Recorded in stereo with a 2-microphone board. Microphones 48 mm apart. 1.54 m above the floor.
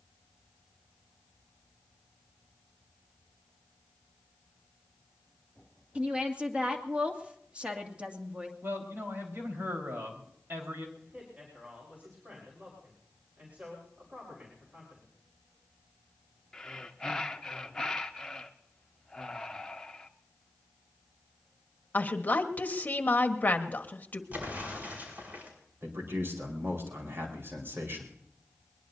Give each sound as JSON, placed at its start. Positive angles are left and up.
{"t": 6.0, "sound": "a woman speaking", "side_deg": -25, "distance_m": 2.0}
{"t": 8.6, "sound": "a man speaking", "side_deg": -55, "distance_m": 4.5}
{"t": 11.0, "sound": "a man speaking", "side_deg": -30, "distance_m": 4.5}
{"t": 16.5, "sound": "breathing", "side_deg": 10, "distance_m": 1.2}
{"t": 21.9, "sound": "a woman speaking", "side_deg": 35, "distance_m": 1.4}
{"t": 24.3, "sound": "an explosion", "side_deg": -40, "distance_m": 5.5}
{"t": 25.8, "sound": "a man speaking", "side_deg": -55, "distance_m": 4.5}